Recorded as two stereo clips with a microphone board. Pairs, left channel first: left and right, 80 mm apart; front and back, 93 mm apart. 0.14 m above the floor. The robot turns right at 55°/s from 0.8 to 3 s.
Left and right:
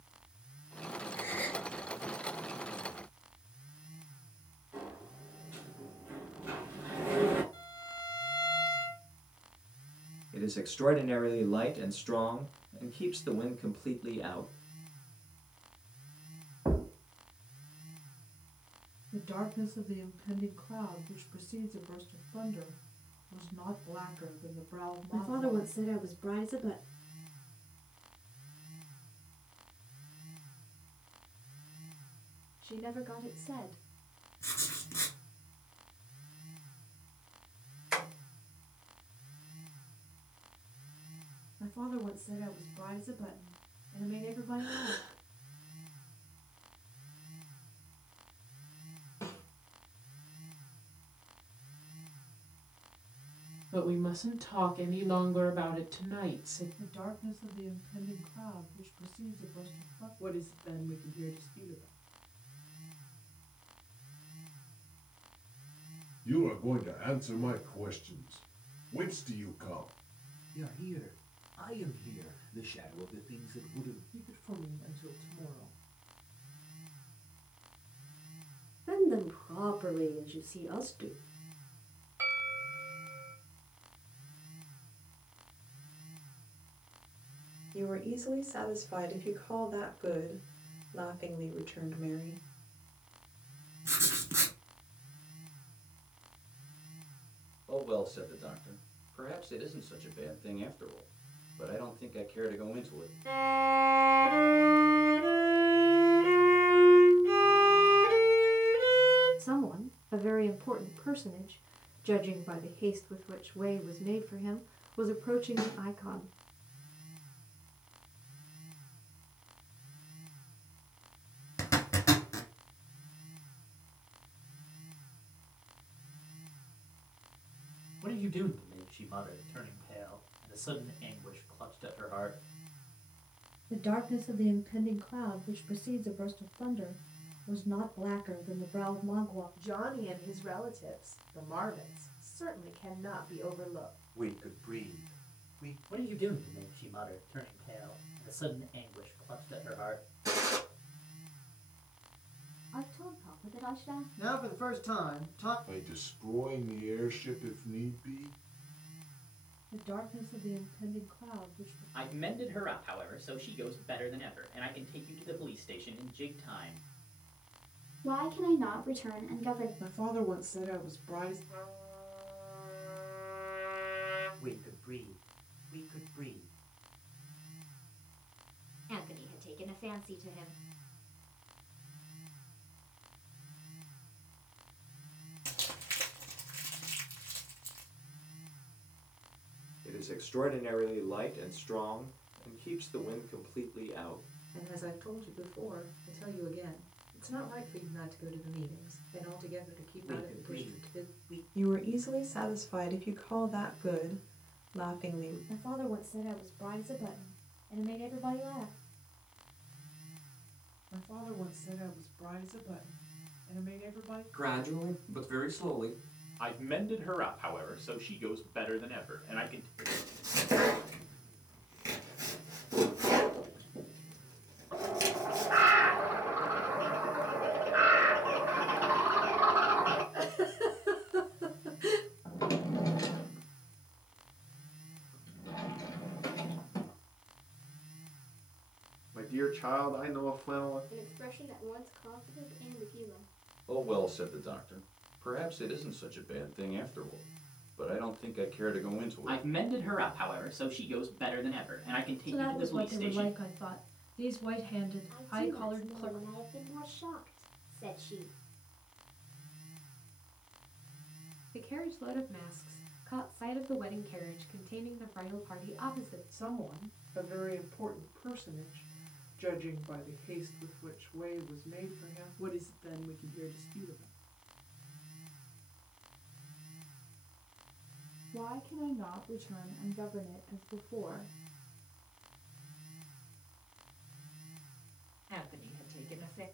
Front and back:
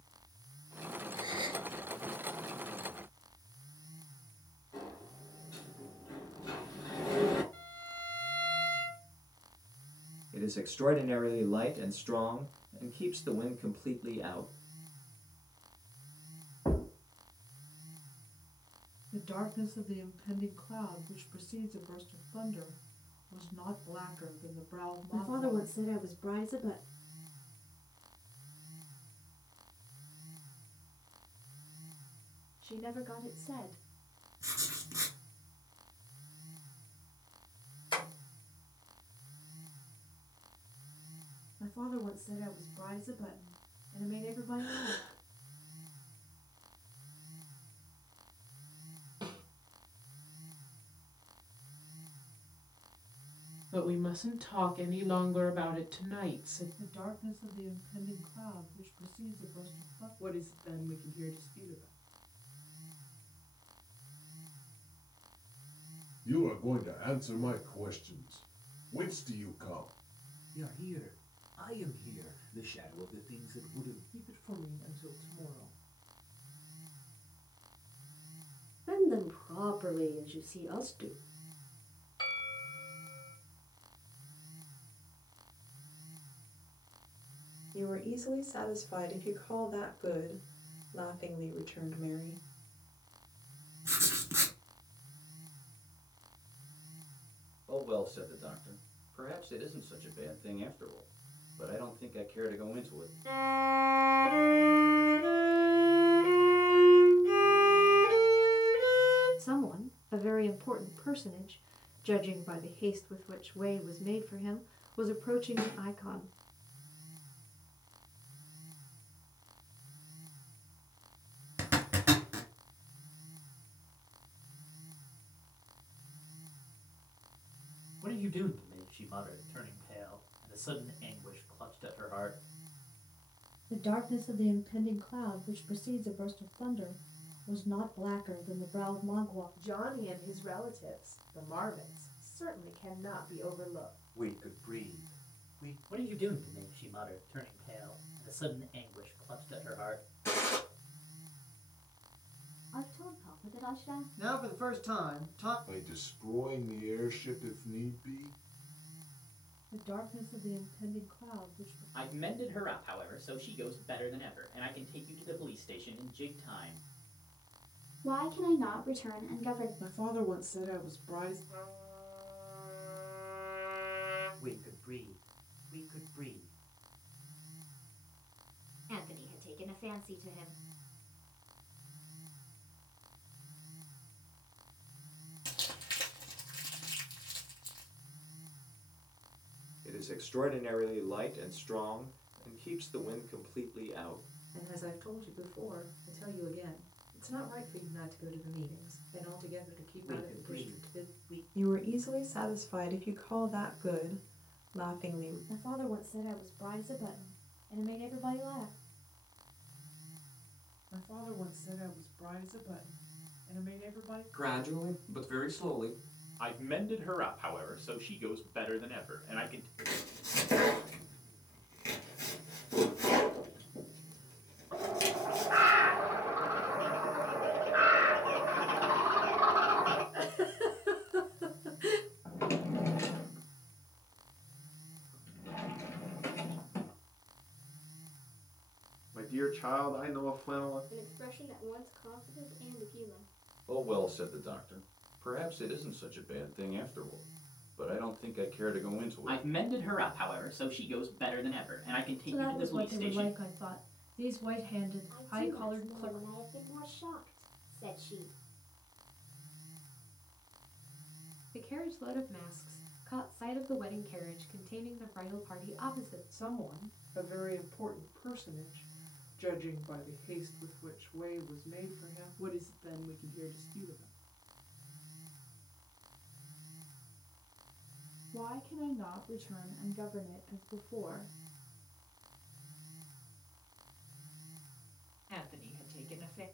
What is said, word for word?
It is extraordinarily light and strong and keeps the wind completely out. The darkness of the impending cloud, which precedes a burst of thunder, was not blacker than the brow of my father once said I was bright as a button. She never got it said. My father once said I was bright as a button, and it made everybody laugh. But we mustn't talk any longer about it tonight, said the darkness of the impending cloud, which precedes a burst of thunder. What is it then we can hear dispute about? You are going to answer my questions. Whence do you come? We are here. I am here, the shadow of the things that would have. Keep it for me until tomorrow. Bend them properly as you see us do. You are easily satisfied if you call that good, laughingly returned Mary. Oh well, said the doctor. Perhaps it isn't such a bad thing after all, but I don't think I care to go into it. Someone, a very important personage, judging by the haste with which way was made for him, was approaching the icon. What are you doing, Liv? She muttered, turning pale, and a sudden anguish clutched at her heart. The darkness of the impending cloud, which precedes a burst of thunder, was not blacker than the brow of Magua. Johnny and his relatives, the Marvins, certainly cannot be overlooked. We could breathe. We. What are you doing, Liv? She muttered, turning pale, and a sudden anguish clutched at her heart. I've told Papa that I should ask. Now, for the first time, talk by destroying the airship if need be. The darkness of the impending cloud, which I've mended her up, however, so she goes better than ever, and I can take you to the police station in jig time. Why can I not return and govern? My father once said I was bright. We could breathe. We could breathe. Anthony had taken a fancy to him. It is extraordinarily light and strong and keeps the wind completely out. And as I've told you before, I tell you again, it's not right for you not to go to the meetings, and altogether to keep out of the district. You were easily satisfied if you call that good, laughingly. My father once said I was bright as a button, and it made everybody laugh. My father once said I was bright as a button, and it made everybody... Gradually, but very slowly. I've mended her up, however, so she goes better than ever, and I can... My dear child, I know a flannel... An expression that warrants confidence and the humor. Oh well, said the doctor. Perhaps it isn't such a bad thing after all, but I don't think I care to go into it. I've mended her up, however, so she goes better than ever, and I can take so you to the police station. That was what they were like, I thought. These white-handed, high-collared clerks. I have been more shocked, said she. The carriage load of masks caught sight of the wedding carriage containing the bridal party opposite. Someone, a very important personage, judging by the haste with which way was made for him. What is it then we can hear dispute about? Why can I not return and govern it as before? Anthony had taken a fit.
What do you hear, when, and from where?
1.1 s a gasp: 140° left, 0.9 m; by 1.6 s 165° left, 0.9 m
4.7 s a sliding door: 40° right, 1.8 m
7.5 s a violin: 70° left, 0.7 m
10.3 s a man speaking: 175° left, 1.3 m
16.6 s a thud: 40° right, 1.6 m
19.1 s a woman speaking: 75° right, 1.4 m
25.1 s a woman speaking: 10° right, 1.9 m
32.6 s a woman speaking: 45° right, 1.9 m
34.4 s writing: 135° left, 0.8 m
37.9 s tapping: 5° right, 1.4 m
41.6 s a woman speaking: 40° right, 1.6 m
44.6 s a gasp: 40° right, 1.2 m
49.2 s a snare drum: 140° left, 0.6 m
53.7 s a woman speaking: 105° right, 1.5 m
56.8 s a woman speaking: 155° left, 1.7 m
60.2 s a woman speaking: 50° left, 1.8 m
66.2 s a man speaking: 10° left, 1.4 m
70.5 s a man speaking: 35° left, 1.5 m
74.1 s a woman speaking: 35° right, 1.6 m
78.9 s a woman speaking: 130° right, 1.2 m
82.2 s a bell: 35° right, 1.8 m
87.7 s a woman speaking: 30° right, 2.5 m
93.8 s writing: 130° right, 0.7 m
97.7 s a man speaking: 170° right, 1.2 m
103.2 s a violin: 140° right, 1.2 m
109.4 s a woman speaking: 75° right, 1.1 m
115.6 s a snare drum: 115° left, 0.6 m
121.6 s a zipper: 120° left, 0.9 m
128.0 s a man speaking: 20° left, 1.8 m
133.7 s a woman speaking: 20° right, 1.9 m
139.6 s a woman speaking: 5° right, 1.6 m
144.2 s a man speaking: 10° right, 1.4 m
145.9 s a man speaking: 60° left, 1.3 m
150.2 s a gunshot: 60° right, 1.3 m
152.7 s a woman speaking: 30° right, 1.2 m
154.2 s a man speaking: 110° left, 1.8 m
155.7 s a man speaking: 35° right, 2.5 m
159.7 s a woman speaking: 35° right, 1.5 m
161.9 s a man speaking: 25° right, 2 m
168.0 s a woman speaking: 35° right, 2 m
169.8 s a woman speaking: 15° right, 2 m
171.5 s a trumpet: 155° right, 1.7 m
174.4 s a man speaking: 50° left, 1.1 m
178.9 s a woman speaking: 150° right, 1.2 m
185.4 s crumpling: 40° right, 1.8 m
189.8 s a man speaking: 80° left, 1.2 m
194.5 s a woman speaking: 145° right, 1.4 m
200.0 s a man speaking: 30° right, 1.3 m
201.6 s a woman speaking: 160° right, 1.1 m
205.5 s a woman speaking: 20° right, 2 m
210.9 s a woman speaking: 110° right, 1.7 m
214.3 s a man speaking: 90° right, 1.9 m
216.4 s a man speaking: 140° right, 1.2 m
219.8 s chopping: 50° right, 1.3 m
224.7 s a bird: 130° right, 0.8 m
230.1 s a giggle: 115° right, 1.2 m
232.2 s a drawer: 60° left, 0.7 m
239.1 s a man speaking: 50° right, 1.1 m
240.9 s a woman speaking: 40° right, 2.5 m
243.7 s a man speaking: 160° right, 1.1 m
249.3 s a man speaking: 40° right, 1.4 m
252.3 s a woman speaking: 155° left, 1.2 m
255.1 s a woman speaking: 10° right, 1.6 m
261.5 s a woman speaking: 55° right, 1.4 m
266.3 s a woman speaking: 45° right, 2 m
272.4 s a woman speaking: straight behind, 1.4 m
278.3 s a woman speaking: 70° right, 1.2 m
285.3 s a woman speaking: 65° right, 2.0 m